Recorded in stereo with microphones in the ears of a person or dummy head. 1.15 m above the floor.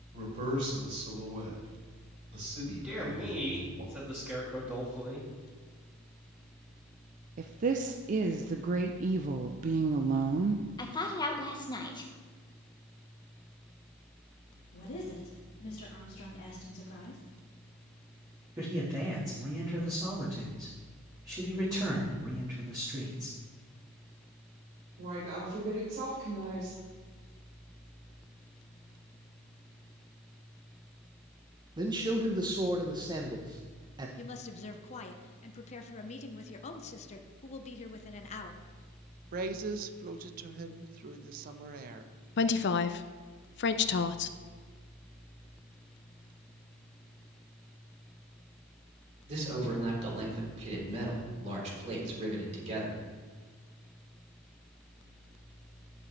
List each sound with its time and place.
0.1 s a man speaking: 50° right (ahead or behind), 4.5 m
2.8 s a man speaking: 15° right (ahead or behind), 2.5 m
7.4 s a woman speaking: 45° right (ahead or behind), 0.5 m
10.8 s a woman speaking: 20° left (ahead or behind), 1.0 m
14.7 s a woman speaking: 60° left (ahead or behind), 1.7 m
18.6 s a man speaking: 20° right (ahead or behind), 1.8 m
25.0 s a woman speaking: 65° right (ahead or behind), 4.5 m
31.8 s a man speaking: 25° right (ahead or behind), 0.8 m
34.2 s a woman speaking: 30° left (ahead or behind), 0.8 m
39.3 s a woman speaking: 50° right (ahead or behind), 0.8 m
42.4 s a woman speaking: 50° left (ahead or behind), 0.5 m
49.3 s a man speaking: 40° right (ahead or behind), 4 m